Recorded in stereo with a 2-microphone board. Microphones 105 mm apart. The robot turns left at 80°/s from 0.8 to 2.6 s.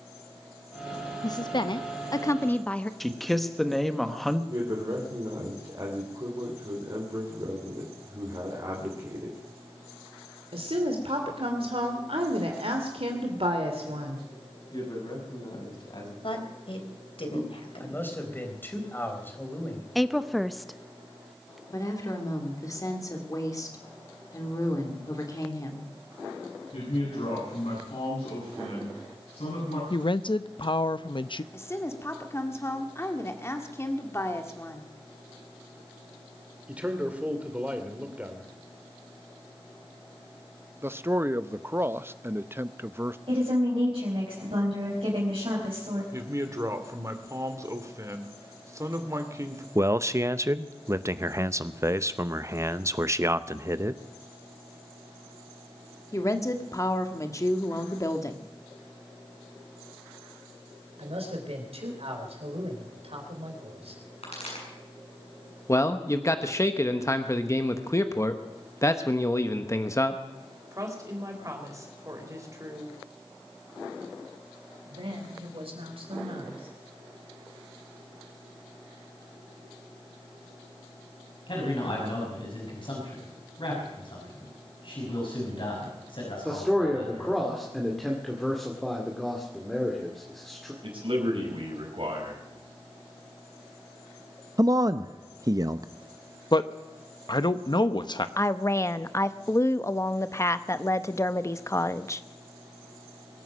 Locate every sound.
1.2 s a woman speaking: 130° left, 1.0 m; by 2.9 s 20° left, 1.0 m
3.0 s a man speaking: 5° left (ahead or behind), 1.3 m
4.5 s a man speaking: 35° right (ahead or behind), 3.5 m
10.5 s a woman speaking: 65° right (ahead or behind), 2.5 m
14.7 s a man speaking: 50° left (ahead or behind), 6 m
16.2 s a woman speaking: 60° left (ahead or behind), 3.5 m
17.8 s a man speaking: 20° left (ahead or behind), 3.5 m
19.9 s a woman speaking: centre (ahead or behind), 0.9 m
21.7 s a woman speaking: 35° left (ahead or behind), 3 m
26.7 s a man speaking: 85° left, 8.5 m
29.9 s a woman speaking: 50° left (ahead or behind), 0.6 m
31.5 s a woman speaking: 25° left (ahead or behind), 1.7 m
36.7 s a man speaking: 15° right (ahead or behind), 2.5 m
40.8 s a man speaking: 20° right (ahead or behind), 0.6 m
43.3 s a woman speaking: 55° right (ahead or behind), 4.5 m
46.1 s a man speaking: 30° right (ahead or behind), 2 m
49.8 s a man speaking: 25° right (ahead or behind), 0.7 m
56.1 s a woman speaking: 30° left (ahead or behind), 1.6 m
61.0 s a man speaking: 70° right (ahead or behind), 4 m
64.2 s a pop: 85° left, 7.5 m
65.7 s a man speaking: 30° left (ahead or behind), 1.0 m
70.7 s a woman speaking: 30° right (ahead or behind), 4.5 m
74.9 s a woman speaking: 65° right (ahead or behind), 4.5 m
81.5 s a man speaking: 55° left (ahead or behind), 6 m
86.5 s a man speaking: 5° left (ahead or behind), 2 m
90.8 s a man speaking: 55° right (ahead or behind), 5.5 m
94.6 s a man speaking: 35° right (ahead or behind), 0.6 m
96.5 s a man speaking: 45° left (ahead or behind), 1.0 m
98.4 s a woman speaking: 25° left (ahead or behind), 0.7 m